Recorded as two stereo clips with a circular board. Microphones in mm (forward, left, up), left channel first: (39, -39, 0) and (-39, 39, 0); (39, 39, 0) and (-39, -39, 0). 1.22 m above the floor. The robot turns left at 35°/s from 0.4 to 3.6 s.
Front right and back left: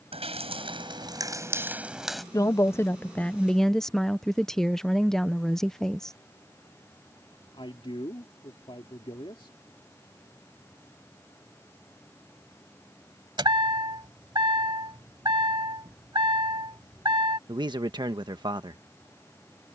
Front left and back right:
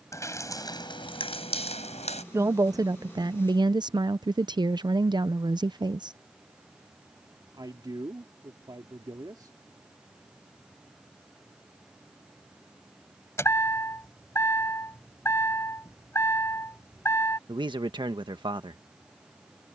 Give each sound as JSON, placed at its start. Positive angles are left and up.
{"t": 0.1, "sound": "dripping", "azimuth_deg": 110}
{"t": 2.3, "sound": "a woman speaking", "azimuth_deg": -85}
{"t": 7.5, "sound": "a man speaking", "azimuth_deg": -85}
{"t": 13.4, "sound": "a chime", "azimuth_deg": 105}
{"t": 17.5, "sound": "a man speaking", "azimuth_deg": 180}